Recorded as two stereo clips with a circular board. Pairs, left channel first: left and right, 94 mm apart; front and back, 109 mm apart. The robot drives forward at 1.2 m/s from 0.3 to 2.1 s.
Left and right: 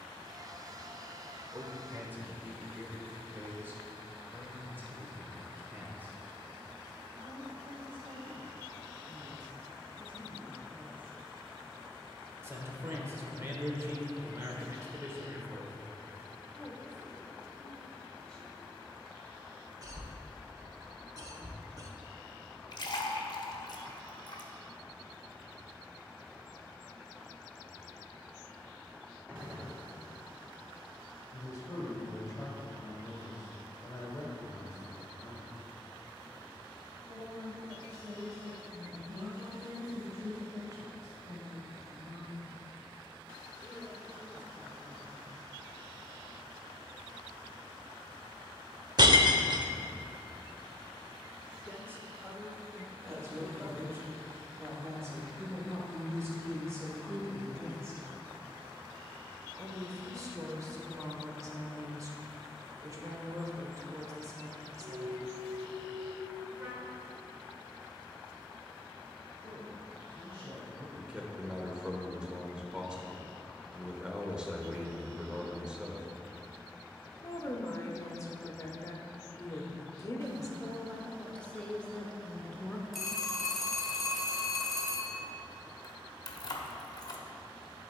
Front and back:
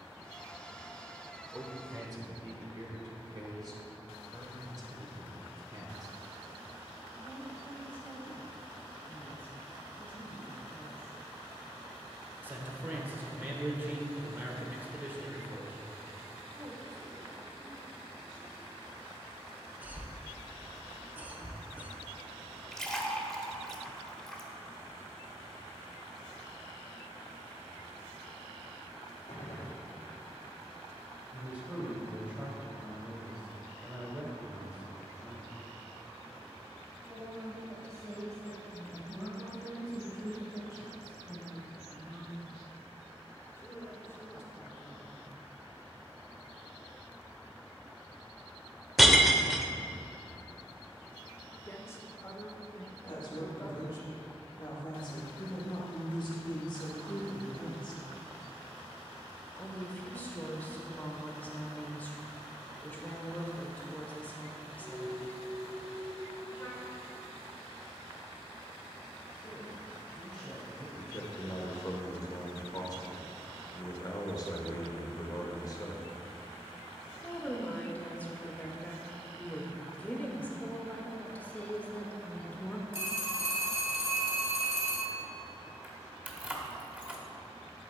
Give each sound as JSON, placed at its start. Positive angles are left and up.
{"t": 1.5, "sound": "a man speaking", "azimuth_deg": -90, "distance_m": 0.9}
{"t": 7.2, "sound": "a woman speaking", "azimuth_deg": -75, "distance_m": 2.0}
{"t": 12.4, "sound": "a man speaking", "azimuth_deg": -125, "distance_m": 1.1}
{"t": 16.5, "sound": "a woman speaking", "azimuth_deg": 170, "distance_m": 1.5}
{"t": 19.8, "sound": "a cough", "azimuth_deg": -110, "distance_m": 1.0}
{"t": 22.7, "sound": "a splash", "azimuth_deg": 85, "distance_m": 0.9}
{"t": 29.3, "sound": "a gunshot", "azimuth_deg": -20, "distance_m": 2.5}
{"t": 31.3, "sound": "a man speaking", "azimuth_deg": 110, "distance_m": 1.5}
{"t": 37.1, "sound": "a woman speaking", "azimuth_deg": -125, "distance_m": 1.5}
{"t": 43.6, "sound": "a man speaking", "azimuth_deg": 35, "distance_m": 1.3}
{"t": 49.0, "sound": "breaking glass", "azimuth_deg": -90, "distance_m": 0.5}
{"t": 51.6, "sound": "a woman speaking", "azimuth_deg": -40, "distance_m": 0.9}
{"t": 53.1, "sound": "a woman speaking", "azimuth_deg": -35, "distance_m": 2.0}
{"t": 59.6, "sound": "a woman speaking", "azimuth_deg": -65, "distance_m": 1.1}
{"t": 64.8, "sound": "an alarm", "azimuth_deg": -105, "distance_m": 1.0}
{"t": 66.6, "sound": "a trumpet", "azimuth_deg": -45, "distance_m": 1.4}
{"t": 69.4, "sound": "a man speaking", "azimuth_deg": -80, "distance_m": 2.0}
{"t": 71.0, "sound": "a man speaking", "azimuth_deg": -15, "distance_m": 1.0}
{"t": 77.2, "sound": "a woman speaking", "azimuth_deg": 65, "distance_m": 0.9}
{"t": 80.6, "sound": "a woman speaking", "azimuth_deg": 35, "distance_m": 0.8}
{"t": 82.9, "sound": "a phone ringing", "azimuth_deg": 0, "distance_m": 1.4}
{"t": 85.8, "sound": "keys jangling", "azimuth_deg": 105, "distance_m": 0.9}